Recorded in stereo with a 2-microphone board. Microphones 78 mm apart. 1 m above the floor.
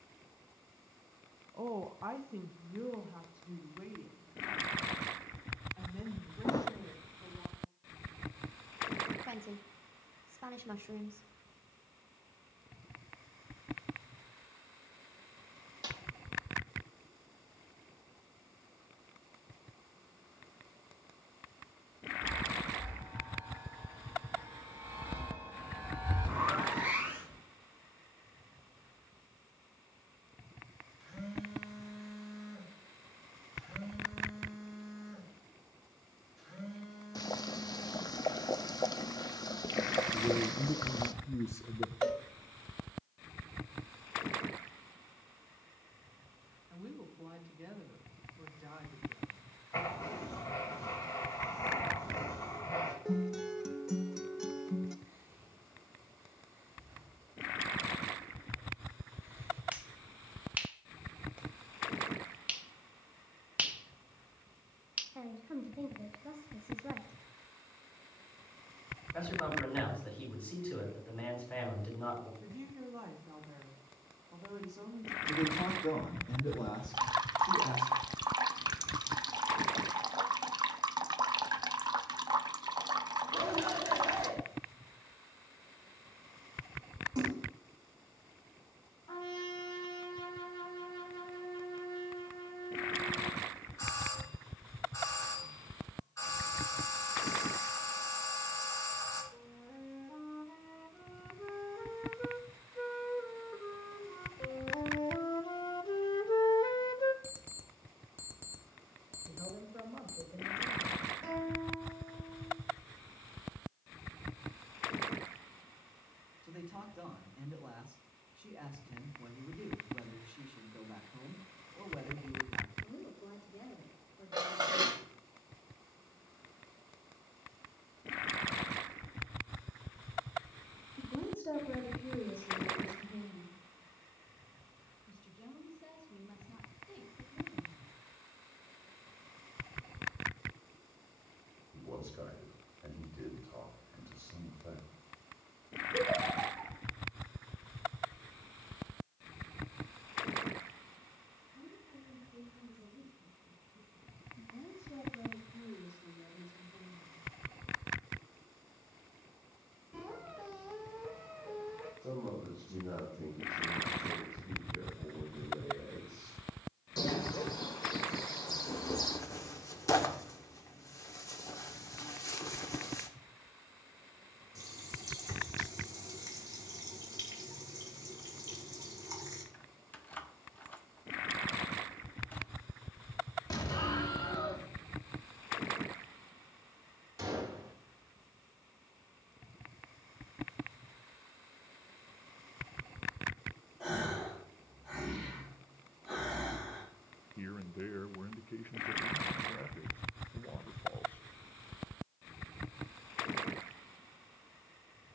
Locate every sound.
1.5 s a woman speaking: 55° right (ahead or behind), 0.6 m; by 7.4 s 10° right (ahead or behind), 5 m
6.4 s a thud: 50° left (ahead or behind), 0.6 m
9.3 s a woman speaking: 30° right (ahead or behind), 0.8 m
15.8 s a snare drum: 60° right (ahead or behind), 1.3 m
22.2 s a chime: 25° right (ahead or behind), 5.5 m
26.3 s a zipper: 25° right (ahead or behind), 5.5 m
31.0 s a phone buzzing: centre (ahead or behind), 2.5 m
37.1 s boiling: 55° left (ahead or behind), 0.5 m
40.1 s a man speaking: 35° left (ahead or behind), 0.5 m
42.0 s a cowbell: 10° left (ahead or behind), 0.6 m
46.7 s a woman speaking: 20° right (ahead or behind), 1.9 m
49.7 s writing: 45° left (ahead or behind), 2.5 m
53.0 s a guitar: 5° right (ahead or behind), 0.6 m
55.0 s whispering: 30° right (ahead or behind), 3 m
59.7 s a finger snap: 20° right (ahead or behind), 0.9 m
65.2 s a woman speaking: 25° right (ahead or behind), 1.2 m
69.1 s a man speaking: 15° left (ahead or behind), 5.5 m
72.4 s a woman speaking: 50° right (ahead or behind), 2.5 m
75.2 s a man speaking: 80° left, 2.5 m
76.9 s dripping: 65° right (ahead or behind), 0.5 m
83.3 s a shout: 40° right (ahead or behind), 3 m
87.2 s a splash: 60° right (ahead or behind), 3.5 m
89.1 s a trumpet: 80° left, 1.4 m
93.8 s a doorbell: 40° left (ahead or behind), 4.5 m
99.3 s a flute: centre (ahead or behind), 1.3 m
104.4 s a flute: 75° left (ahead or behind), 0.5 m
107.2 s an alarm clock: 25° right (ahead or behind), 0.9 m
109.3 s a man speaking: 35° right (ahead or behind), 5 m
111.2 s a guitar: 35° right (ahead or behind), 4.5 m
116.4 s a man speaking: 15° right (ahead or behind), 2 m
122.8 s a woman speaking: 50° left (ahead or behind), 2.5 m
124.3 s dishes clattering: 60° right (ahead or behind), 1.1 m
131.0 s a woman speaking: 25° left (ahead or behind), 3 m
135.1 s a woman speaking: 15° left (ahead or behind), 3.5 m
141.7 s a man speaking: 35° right (ahead or behind), 4.5 m
145.9 s a giggle: 20° right (ahead or behind), 3 m
151.5 s a woman speaking: 60° right (ahead or behind), 5 m
154.4 s a woman speaking: 35° left (ahead or behind), 2.5 m
159.9 s a squeak: 20° right (ahead or behind), 4 m
162.0 s a man speaking: 30° right (ahead or behind), 6 m
167.0 s a bird: 60° left (ahead or behind), 1.2 m
168.5 s tearing paper: 45° left (ahead or behind), 1.1 m
174.6 s a running tap: 55° right (ahead or behind), 2.5 m
179.5 s keys jangling: 20° left (ahead or behind), 1.0 m
183.5 s an explosion: 55° left (ahead or behind), 1.3 m
187.2 s a gunshot: 55° right (ahead or behind), 2 m
193.8 s a gasp: 5° right (ahead or behind), 6.5 m
197.4 s a man speaking: 25° left (ahead or behind), 0.5 m